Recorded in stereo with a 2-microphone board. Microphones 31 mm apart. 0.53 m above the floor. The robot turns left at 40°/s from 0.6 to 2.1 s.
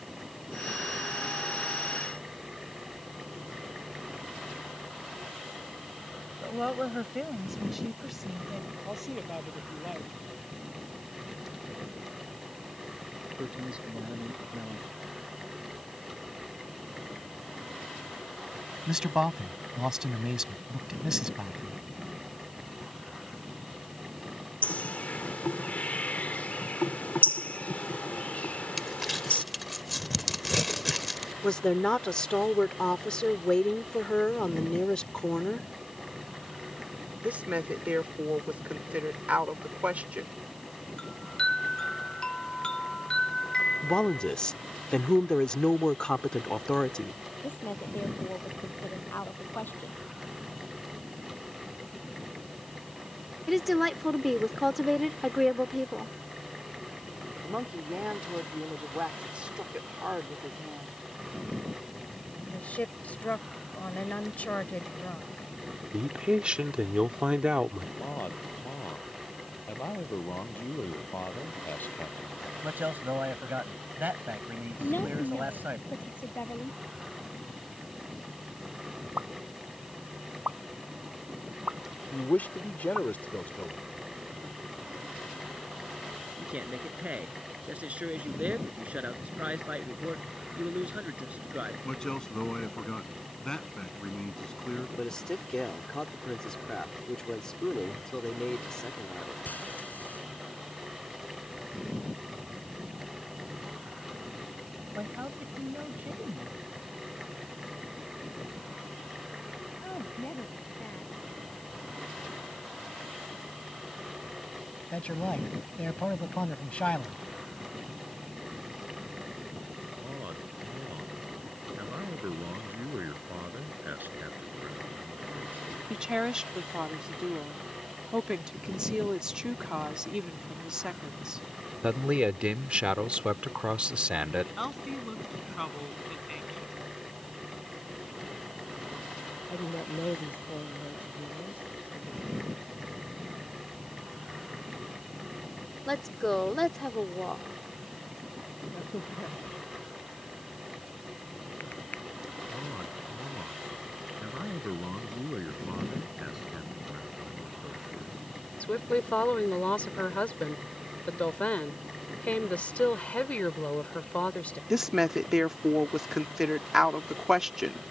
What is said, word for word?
But what were her feelings when she perceived that... I'll see about it if you like. Curtains anatomy of melancholy. Mister Boffin, lost in amazement, looked at Missus Boffin. Was there not a stalwart officer waiting for her on the nearest corner? This method, therefore, was considered out of the question. Voluntas, than whom there is no more competent authority. This method, therefore, was considered out of the question. It is delightful to be with cultivated, agreeable people. The monkey ran toward the image of wax and struck it hard with his hand. The ship struck on an uncharted rock. Be patient and you'll find out, my... Maud, Maud, have I ever wronged you or your father? Asked Captain. Much else, though, I have forgotten. That fact remains as no, clear as the no, last night. Professor Beverly. You wish to be generous to those fellows. You can't make it pay. Just as sure as you live, if you shut out this prize fight report, you will lose hundreds of subscribers. Much else, though, I have forgotten. That fact remains as clear. But a stiff gale caught the prince's craft, which went spooning till they made a second ladder. But how did he know Jane? Oh, never that. Bet your life. They are part of the plunder from Shiloh. Maud, Maud, have I ever wronged you or your father? Asked Captain Brown. He cherished the thought of the duel, hoping to conceal its true cause even from his seconds. Suddenly a dim shadow swept across the sand at... Elsie looked troubled and anxious. I do not know these foreign languages. Let's go. Let's have a walk. Maud, Maud, have I ever wronged you or your father? Asked Captain Brown reproachfully. Swiftly following the loss of her husband, the Dauphin, came the still heavier blow of her father's death. This method, therefore, was considered out of the question.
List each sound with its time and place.
6.4 s a woman speaking: 5° right (ahead or behind)
8.8 s a man speaking: 5° right (ahead or behind)
13.4 s a man speaking: 35° right (ahead or behind)
18.9 s a man speaking: 20° right (ahead or behind)
24.6 s a bird: 55° left (ahead or behind)
28.8 s crumpling: centre (ahead or behind)
31.4 s a woman speaking: 30° left (ahead or behind)
37.2 s a woman speaking: 50° right (ahead or behind)
41.0 s a chime: 25° left (ahead or behind)
43.8 s a woman speaking: 30° left (ahead or behind)
47.4 s a woman speaking: 85° left
53.5 s a woman speaking: 5° right (ahead or behind)
57.4 s a woman speaking: 35° right (ahead or behind)
62.5 s a woman speaking: 50° left (ahead or behind)
65.9 s a man speaking: 35° right (ahead or behind)
68.0 s a man speaking: 85° left
72.6 s a man speaking: 70° right (ahead or behind)
74.8 s a woman speaking: 85° left
79.2 s a pop: 65° right (ahead or behind)
82.1 s a man speaking: 60° left (ahead or behind)
86.4 s a man speaking: 45° right (ahead or behind)
91.8 s a man speaking: 25° left (ahead or behind)
95.0 s a man speaking: 25° left (ahead or behind)
99.5 s frying: 65° left (ahead or behind)
105.0 s a woman speaking: 60° right (ahead or behind)
109.8 s a woman speaking: 55° left (ahead or behind)
114.9 s a man speaking: 40° left (ahead or behind)
120.0 s a man speaking: 75° right (ahead or behind)
125.9 s a woman speaking: 25° right (ahead or behind)
131.8 s a man speaking: 35° right (ahead or behind)
134.6 s a woman speaking: centre (ahead or behind)
139.5 s a woman speaking: 80° left
145.9 s a woman speaking: 15° left (ahead or behind)
148.7 s a crack: 70° left (ahead or behind)
152.5 s a man speaking: 15° right (ahead or behind)
158.6 s a woman speaking: 45° left (ahead or behind)
164.7 s a woman speaking: 10° right (ahead or behind)